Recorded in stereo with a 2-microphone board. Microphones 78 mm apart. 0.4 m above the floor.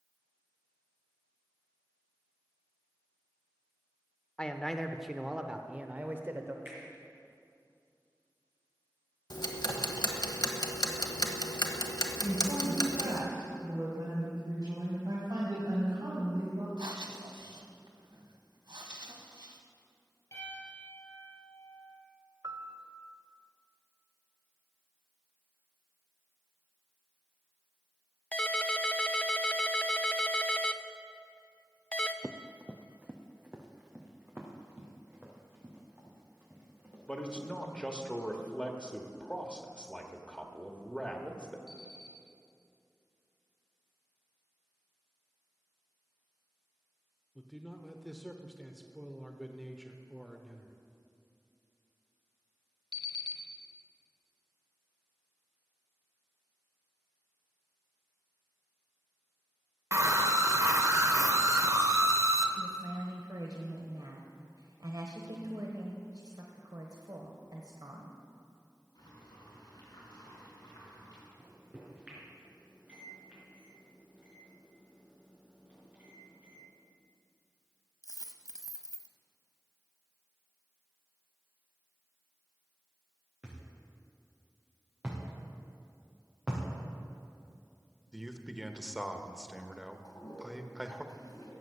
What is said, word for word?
I am neither, but you know all about me, and I always did it the... But it's not just a reflexive process like a couple of rabbits. But do not let this circumstance spoil our good nature or our dinner. He's my only encouragement in that. And as she came toward him, she struck the chords full and strong. The youth began to sob and stammered out, I, I,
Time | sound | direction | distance
4.4 | a man speaking | 15° left (ahead or behind) | 0.9 m
6.7 | a finger snap | 30° right (ahead or behind) | 4 m
9.3 | ticking | 65° left (ahead or behind) | 1.4 m
12.2 | a woman speaking | 55° right (ahead or behind) | 3 m
16.8 | breathing | 75° right (ahead or behind) | 1.2 m
20.3 | a piano | 40° left (ahead or behind) | 5.5 m
22.4 | a piano | 55° right (ahead or behind) | 1.0 m
28.3 | a ringtone | 15° left (ahead or behind) | 0.6 m
32.2 | running footsteps | 15° right (ahead or behind) | 0.8 m
37.1 | a man speaking | 15° left (ahead or behind) | 1.2 m
41.7 | an alarm clock | 70° left (ahead or behind) | 4 m
47.4 | a man speaking | centre (ahead or behind) | 0.9 m
52.9 | an alarm clock | 60° left (ahead or behind) | 1.4 m
59.9 | a scream | 40° right (ahead or behind) | 1.4 m
62.6 | a woman speaking | 60° right (ahead or behind) | 1.3 m
69.0 | boiling | 60° left (ahead or behind) | 5.5 m
71.4 | a microwave | 20° right (ahead or behind) | 4.5 m
78.0 | a dropped coin | 50° right (ahead or behind) | 1.1 m
83.4 | a thud | 15° right (ahead or behind) | 5.5 m
88.1 | a man speaking | 10° right (ahead or behind) | 0.9 m
90.0 | a toilet flushing | 65° left (ahead or behind) | 2 m